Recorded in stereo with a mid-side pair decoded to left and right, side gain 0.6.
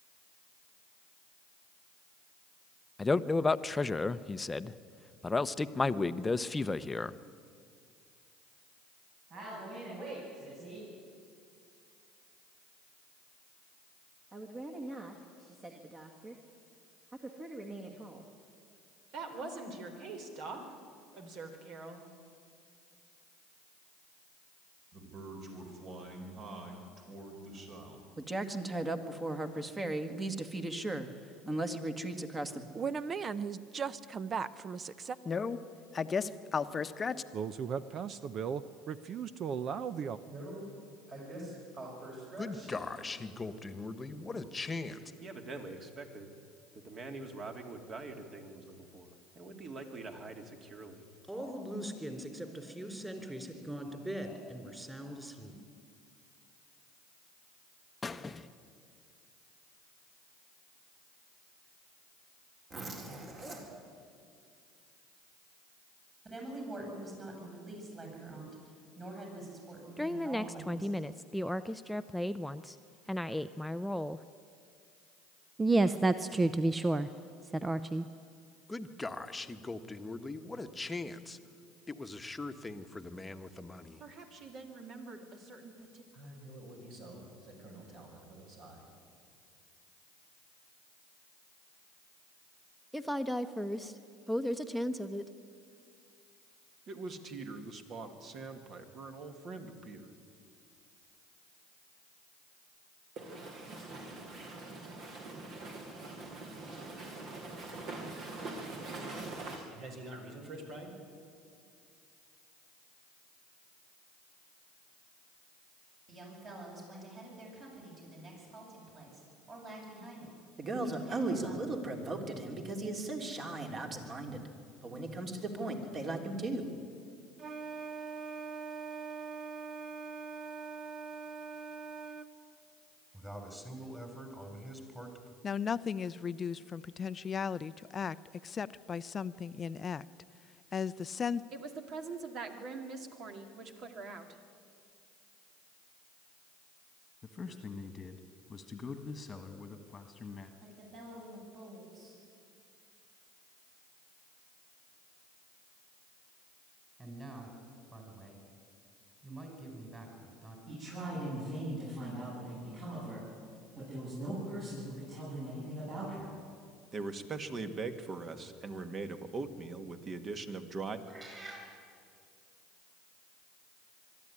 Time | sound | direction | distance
3.0 | a man speaking | 15° left | 0.7 m
9.3 | a man speaking | 60° right | 7.5 m
14.3 | a woman speaking | 25° right | 2 m
19.1 | a woman speaking | 65° right | 3.5 m
24.9 | a man speaking | 45° right | 4.5 m
28.2 | a woman speaking | 20° right | 1.9 m
32.8 | a woman speaking | 35° right | 0.9 m
35.2 | a man speaking | 30° left | 1.0 m
37.3 | a man speaking | 50° right | 0.6 m
40.3 | a man speaking | 35° right | 5 m
42.4 | a man speaking | 20° left | 1.5 m
45.2 | a man speaking | 40° right | 2.5 m
51.2 | a woman speaking | 10° right | 4 m
58.0 | a squeak | 20° left | 0.9 m
62.7 | a zipper | 40° right | 4.5 m
66.2 | a woman speaking | 30° right | 9 m
70.0 | a woman speaking | straight ahead | 0.5 m
75.6 | a woman speaking | 20° right | 0.7 m
78.7 | a man speaking | 15° left | 1.2 m
84.0 | a woman speaking | 50° right | 3.5 m
86.1 | a man speaking | 65° right | 6.5 m
92.9 | a woman speaking | 5° right | 1.2 m
96.9 | a man speaking | 50° right | 2 m
103.2 | footsteps | 60° right | 4.5 m
109.7 | a man speaking | 60° right | 5 m
116.1 | a woman speaking | 45° right | 9 m
120.6 | a man speaking | 40° right | 3 m
127.4 | a flute | 35° right | 1.1 m
133.1 | a man speaking | 15° right | 3.5 m
135.4 | a woman speaking | 30° left | 0.5 m
141.5 | a woman speaking | 55° right | 2.5 m
147.2 | a man speaking | 25° left | 1.5 m
150.6 | a woman speaking | 50° right | 9 m
157.0 | a man speaking | 20° right | 5.5 m
160.7 | a man speaking | 50° right | 9.5 m
166.9 | a man speaking | 35° right | 1.8 m
171.1 | a cat meowing | 30° right | 7 m